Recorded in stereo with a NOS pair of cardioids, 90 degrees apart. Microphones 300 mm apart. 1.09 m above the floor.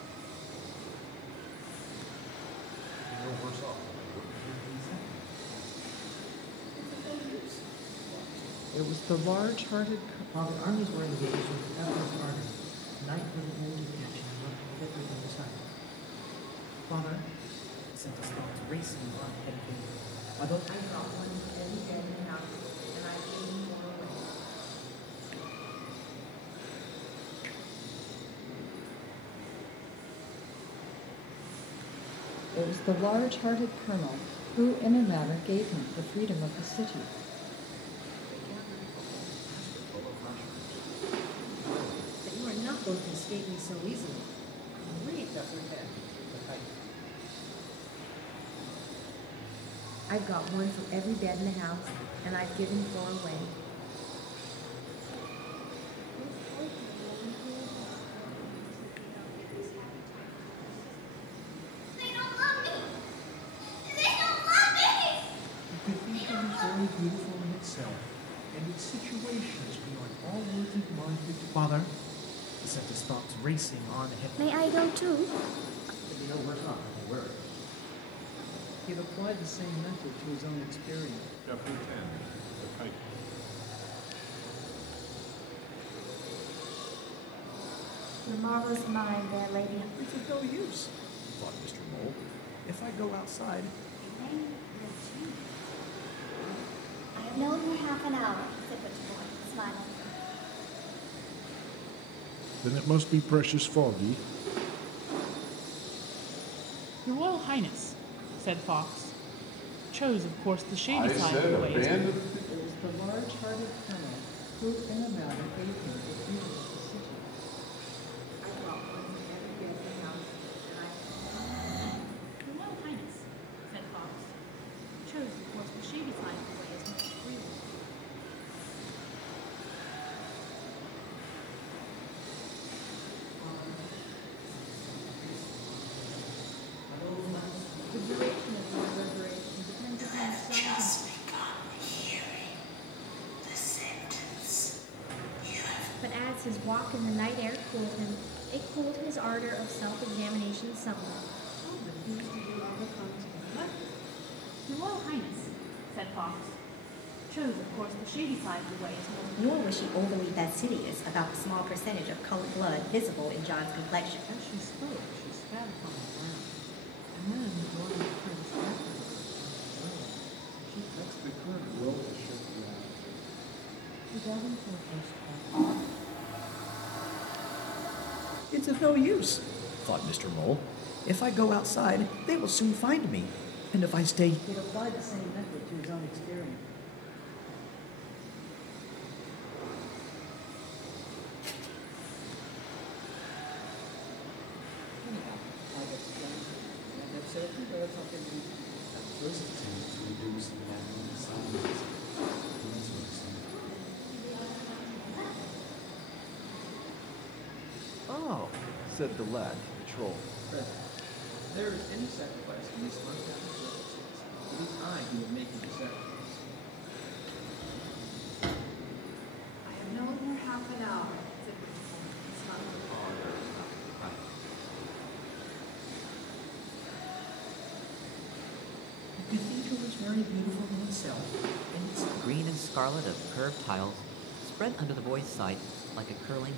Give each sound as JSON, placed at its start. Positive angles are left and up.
{"t": 3.0, "sound": "a man speaking", "azimuth_deg": -20, "distance_m": 2.5}
{"t": 4.3, "sound": "a man speaking", "azimuth_deg": 70, "distance_m": 4.5}
{"t": 6.7, "sound": "a man speaking", "azimuth_deg": -35, "distance_m": 3.5}
{"t": 8.7, "sound": "a woman speaking", "azimuth_deg": 60, "distance_m": 0.7}
{"t": 10.3, "sound": "a man speaking", "azimuth_deg": -35, "distance_m": 2.5}
{"t": 16.9, "sound": "a man speaking", "azimuth_deg": 40, "distance_m": 1.3}
{"t": 20.7, "sound": "a woman speaking", "azimuth_deg": 60, "distance_m": 6.5}
{"t": 27.4, "sound": "a finger snap", "azimuth_deg": 15, "distance_m": 1.5}
{"t": 32.5, "sound": "a woman speaking", "azimuth_deg": 20, "distance_m": 0.9}
{"t": 38.3, "sound": "a man speaking", "azimuth_deg": -60, "distance_m": 3.0}
{"t": 42.2, "sound": "a woman speaking", "azimuth_deg": 0, "distance_m": 2.5}
{"t": 45.3, "sound": "a man speaking", "azimuth_deg": -15, "distance_m": 2.5}
{"t": 50.1, "sound": "a woman speaking", "azimuth_deg": -35, "distance_m": 1.0}
{"t": 56.2, "sound": "a woman speaking", "azimuth_deg": -55, "distance_m": 2.0}
{"t": 59.4, "sound": "a woman speaking", "azimuth_deg": 65, "distance_m": 5.0}
{"t": 62.0, "sound": "crying", "azimuth_deg": 60, "distance_m": 5.5}
{"t": 65.7, "sound": "a man speaking", "azimuth_deg": 0, "distance_m": 1.4}
{"t": 71.5, "sound": "a man speaking", "azimuth_deg": 55, "distance_m": 0.7}
{"t": 74.4, "sound": "a woman speaking", "azimuth_deg": -50, "distance_m": 0.5}
{"t": 76.0, "sound": "a man speaking", "azimuth_deg": 60, "distance_m": 1.8}
{"t": 78.9, "sound": "a man speaking", "azimuth_deg": 30, "distance_m": 1.1}
{"t": 81.5, "sound": "a man speaking", "azimuth_deg": -70, "distance_m": 1.2}
{"t": 88.3, "sound": "a woman speaking", "azimuth_deg": -65, "distance_m": 1.9}
{"t": 90.0, "sound": "a man speaking", "azimuth_deg": 40, "distance_m": 0.6}
{"t": 94.0, "sound": "a woman speaking", "azimuth_deg": 60, "distance_m": 1.8}
{"t": 97.2, "sound": "a woman speaking", "azimuth_deg": -25, "distance_m": 3.0}
{"t": 102.6, "sound": "a man speaking", "azimuth_deg": -65, "distance_m": 0.5}
{"t": 107.1, "sound": "a woman speaking", "azimuth_deg": -25, "distance_m": 0.5}
{"t": 110.9, "sound": "a man speaking", "azimuth_deg": 15, "distance_m": 3.5}
{"t": 112.5, "sound": "a woman speaking", "azimuth_deg": 40, "distance_m": 1.6}
{"t": 118.4, "sound": "a woman speaking", "azimuth_deg": -55, "distance_m": 2.5}
{"t": 121.0, "sound": "snoring", "azimuth_deg": -40, "distance_m": 1.9}
{"t": 122.5, "sound": "a woman speaking", "azimuth_deg": -40, "distance_m": 1.6}
{"t": 126.8, "sound": "a bell", "azimuth_deg": -55, "distance_m": 0.6}
{"t": 133.4, "sound": "a man speaking", "azimuth_deg": 55, "distance_m": 6.5}
{"t": 137.9, "sound": "a woman speaking", "azimuth_deg": -35, "distance_m": 1.0}
{"t": 140.0, "sound": "whispering", "azimuth_deg": 40, "distance_m": 5.5}
{"t": 146.0, "sound": "a woman speaking", "azimuth_deg": -35, "distance_m": 1.5}
{"t": 151.6, "sound": "a woman speaking", "azimuth_deg": 60, "distance_m": 3.0}
{"t": 154.7, "sound": "a woman speaking", "azimuth_deg": -10, "distance_m": 1.8}
{"t": 159.4, "sound": "a woman speaking", "azimuth_deg": 35, "distance_m": 1.4}
{"t": 164.3, "sound": "a woman speaking", "azimuth_deg": -20, "distance_m": 1.2}
{"t": 170.9, "sound": "a man speaking", "azimuth_deg": -55, "distance_m": 1.8}
{"t": 174.1, "sound": "a woman speaking", "azimuth_deg": -20, "distance_m": 0.8}
{"t": 175.5, "sound": "a toilet flushing", "azimuth_deg": 15, "distance_m": 2.5}
{"t": 178.5, "sound": "a man speaking", "azimuth_deg": 35, "distance_m": 0.6}
{"t": 184.5, "sound": "a man speaking", "azimuth_deg": 15, "distance_m": 1.4}
{"t": 191.4, "sound": "scissors", "azimuth_deg": 30, "distance_m": 2.5}
{"t": 195.0, "sound": "a man speaking", "azimuth_deg": -30, "distance_m": 1.4}
{"t": 198.9, "sound": "a man speaking", "azimuth_deg": 55, "distance_m": 2.5}
{"t": 203.5, "sound": "a woman speaking", "azimuth_deg": 65, "distance_m": 4.0}
{"t": 208.1, "sound": "a man speaking", "azimuth_deg": -5, "distance_m": 0.5}
{"t": 210.5, "sound": "a man speaking", "azimuth_deg": -55, "distance_m": 1.3}
{"t": 217.3, "sound": "a drawer", "azimuth_deg": -40, "distance_m": 2.0}
{"t": 219.7, "sound": "a woman speaking", "azimuth_deg": 45, "distance_m": 2.5}
{"t": 222.7, "sound": "a man speaking", "azimuth_deg": 55, "distance_m": 3.5}
{"t": 229.2, "sound": "a man speaking", "azimuth_deg": -45, "distance_m": 1.7}
{"t": 232.2, "sound": "a man speaking", "azimuth_deg": -65, "distance_m": 0.5}